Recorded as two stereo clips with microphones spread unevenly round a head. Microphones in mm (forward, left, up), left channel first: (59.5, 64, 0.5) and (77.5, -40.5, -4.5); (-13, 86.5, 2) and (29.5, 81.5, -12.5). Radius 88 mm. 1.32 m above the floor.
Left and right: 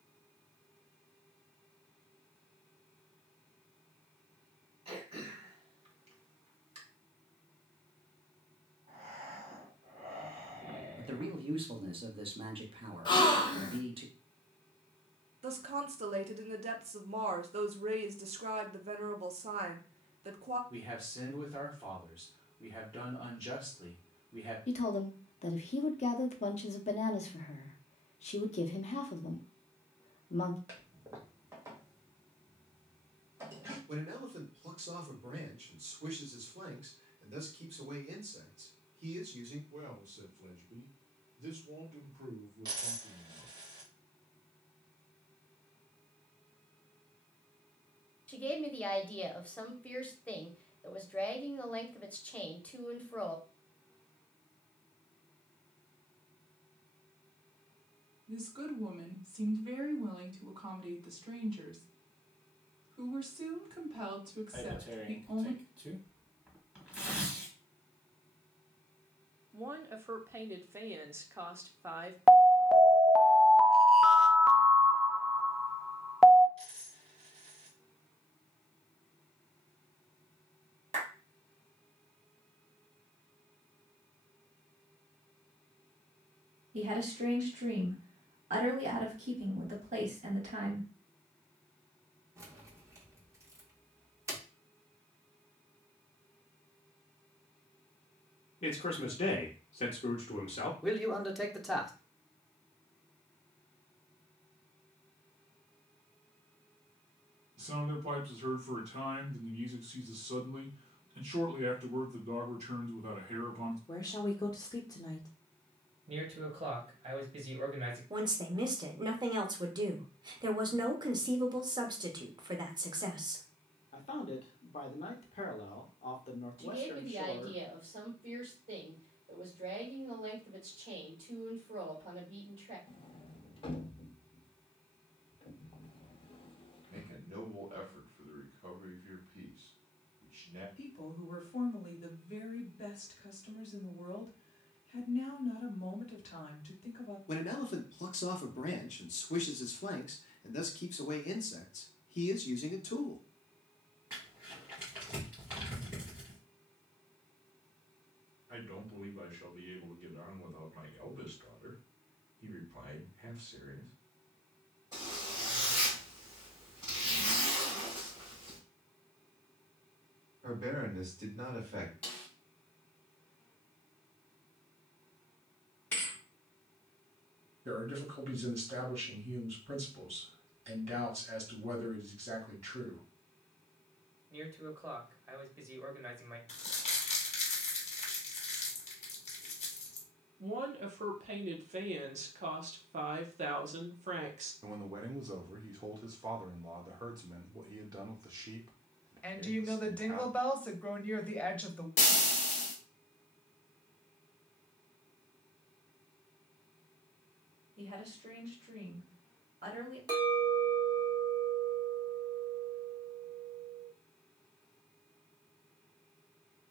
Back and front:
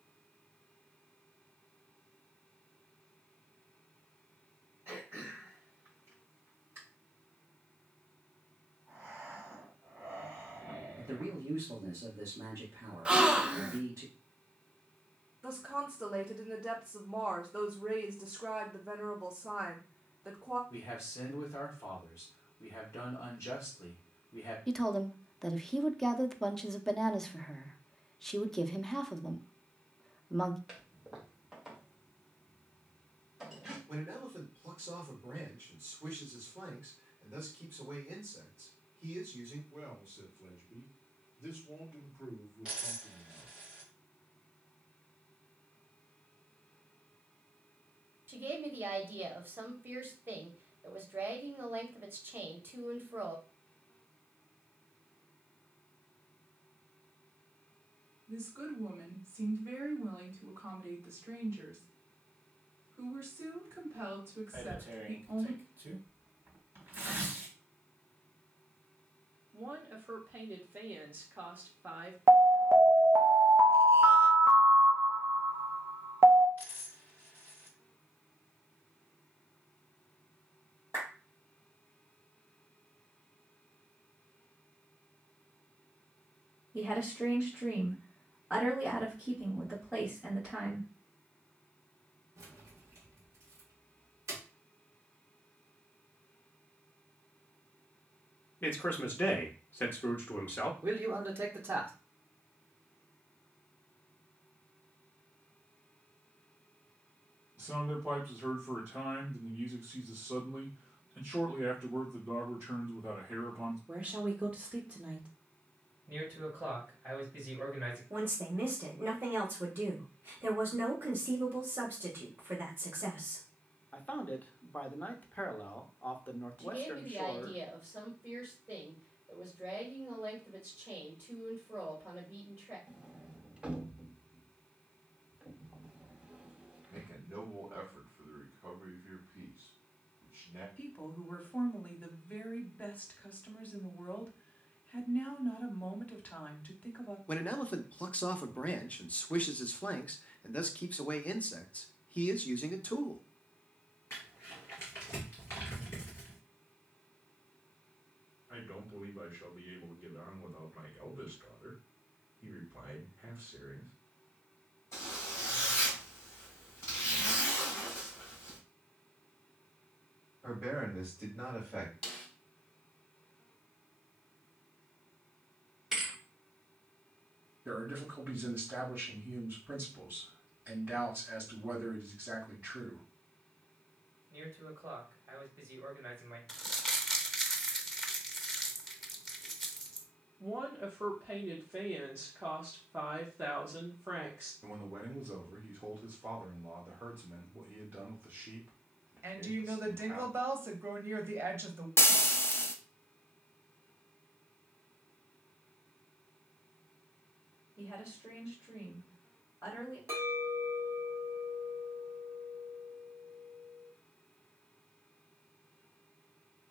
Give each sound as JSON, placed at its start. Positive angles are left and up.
{"t": 4.8, "sound": "throat clearing", "azimuth_deg": -60, "distance_m": 1.6}
{"t": 8.9, "sound": "breathing", "azimuth_deg": -85, "distance_m": 2.0}
{"t": 11.0, "sound": "a man speaking", "azimuth_deg": -45, "distance_m": 0.9}
{"t": 13.1, "sound": "a gasp", "azimuth_deg": 75, "distance_m": 0.6}
{"t": 15.4, "sound": "a woman speaking", "azimuth_deg": -80, "distance_m": 0.5}
{"t": 20.7, "sound": "a man speaking", "azimuth_deg": -155, "distance_m": 0.9}
{"t": 24.7, "sound": "a woman speaking", "azimuth_deg": 85, "distance_m": 0.6}
{"t": 30.7, "sound": "a toilet flushing", "azimuth_deg": -120, "distance_m": 0.7}
{"t": 33.9, "sound": "a man speaking", "azimuth_deg": -60, "distance_m": 1.4}
{"t": 39.7, "sound": "a man speaking", "azimuth_deg": -115, "distance_m": 1.4}
{"t": 42.6, "sound": "a dropped coin", "azimuth_deg": -95, "distance_m": 1.2}
{"t": 48.3, "sound": "a woman speaking", "azimuth_deg": 20, "distance_m": 0.9}
{"t": 58.3, "sound": "a woman speaking", "azimuth_deg": -40, "distance_m": 1.5}
{"t": 64.5, "sound": "tearing paper", "azimuth_deg": -5, "distance_m": 1.3}
{"t": 69.5, "sound": "a woman speaking", "azimuth_deg": -20, "distance_m": 0.6}
{"t": 72.3, "sound": "an alarm", "azimuth_deg": 5, "distance_m": 0.5}
{"t": 76.6, "sound": "a dropped coin", "azimuth_deg": -85, "distance_m": 2.0}
{"t": 80.9, "sound": "a clap", "azimuth_deg": -75, "distance_m": 1.2}
{"t": 86.7, "sound": "a woman speaking", "azimuth_deg": -95, "distance_m": 1.4}
{"t": 92.4, "sound": "keys jangling", "azimuth_deg": -15, "distance_m": 1.0}
{"t": 98.6, "sound": "a man speaking", "azimuth_deg": 125, "distance_m": 0.7}
{"t": 100.8, "sound": "a man speaking", "azimuth_deg": 10, "distance_m": 0.8}
{"t": 107.6, "sound": "a man speaking", "azimuth_deg": -90, "distance_m": 1.3}
{"t": 113.9, "sound": "a woman speaking", "azimuth_deg": 45, "distance_m": 0.7}
{"t": 116.1, "sound": "a man speaking", "azimuth_deg": -65, "distance_m": 1.6}
{"t": 118.1, "sound": "a woman speaking", "azimuth_deg": -35, "distance_m": 0.9}
{"t": 123.9, "sound": "a man speaking", "azimuth_deg": 115, "distance_m": 0.7}
{"t": 126.6, "sound": "a woman speaking", "azimuth_deg": -95, "distance_m": 1.9}
{"t": 132.9, "sound": "a sliding door", "azimuth_deg": 60, "distance_m": 0.7}
{"t": 136.9, "sound": "a man speaking", "azimuth_deg": -85, "distance_m": 1.7}
{"t": 140.8, "sound": "a woman speaking", "azimuth_deg": 115, "distance_m": 0.9}
{"t": 147.3, "sound": "a man speaking", "azimuth_deg": 110, "distance_m": 0.6}
{"t": 154.1, "sound": "crumpling", "azimuth_deg": -160, "distance_m": 1.7}
{"t": 158.5, "sound": "a man speaking", "azimuth_deg": -95, "distance_m": 1.9}
{"t": 164.9, "sound": "a zipper", "azimuth_deg": -155, "distance_m": 1.5}
{"t": 170.4, "sound": "a man speaking", "azimuth_deg": -105, "distance_m": 1.8}
{"t": 172.0, "sound": "a snare drum", "azimuth_deg": 170, "distance_m": 0.8}
{"t": 175.9, "sound": "a thud", "azimuth_deg": 115, "distance_m": 1.0}
{"t": 177.7, "sound": "a man speaking", "azimuth_deg": -85, "distance_m": 2.0}
{"t": 184.3, "sound": "a man speaking", "azimuth_deg": -15, "distance_m": 1.3}
{"t": 186.5, "sound": "crumpling", "azimuth_deg": 90, "distance_m": 0.9}
{"t": 190.4, "sound": "a woman speaking", "azimuth_deg": -80, "distance_m": 0.7}
{"t": 194.6, "sound": "a man speaking", "azimuth_deg": -35, "distance_m": 0.7}
{"t": 199.2, "sound": "a woman speaking", "azimuth_deg": 20, "distance_m": 0.9}
{"t": 202.0, "sound": "frying", "azimuth_deg": 135, "distance_m": 0.5}
{"t": 207.8, "sound": "a woman speaking", "azimuth_deg": -125, "distance_m": 1.4}
{"t": 210.1, "sound": "a clink", "azimuth_deg": -30, "distance_m": 1.1}